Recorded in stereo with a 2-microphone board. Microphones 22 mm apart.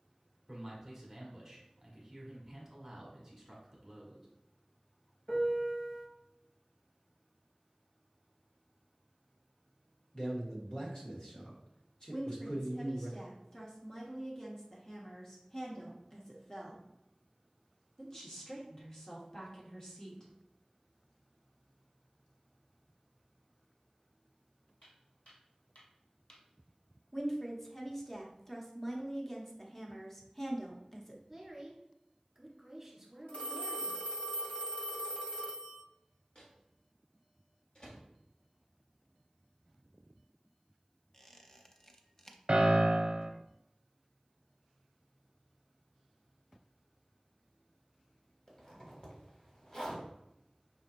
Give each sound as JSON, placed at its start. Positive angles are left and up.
{"t": 0.5, "sound": "a man speaking", "side_deg": -5, "distance_m": 1.7}
{"t": 5.3, "sound": "a piano", "side_deg": 50, "distance_m": 1.9}
{"t": 10.1, "sound": "a man speaking", "side_deg": 45, "distance_m": 1.5}
{"t": 12.1, "sound": "a woman speaking", "side_deg": 30, "distance_m": 0.9}
{"t": 18.0, "sound": "a woman speaking", "side_deg": 30, "distance_m": 1.3}
{"t": 24.8, "sound": "footsteps", "side_deg": 70, "distance_m": 2.5}
{"t": 27.1, "sound": "a woman speaking", "side_deg": 10, "distance_m": 0.8}
{"t": 31.3, "sound": "a woman speaking", "side_deg": -10, "distance_m": 1.7}
{"t": 33.3, "sound": "a phone ringing", "side_deg": 60, "distance_m": 1.8}
{"t": 36.4, "sound": "a microwave", "side_deg": 40, "distance_m": 1.1}
{"t": 41.1, "sound": "a squeak", "side_deg": 15, "distance_m": 0.5}
{"t": 42.5, "sound": "a piano", "side_deg": -55, "distance_m": 0.6}
{"t": 48.5, "sound": "a zipper", "side_deg": 35, "distance_m": 1.3}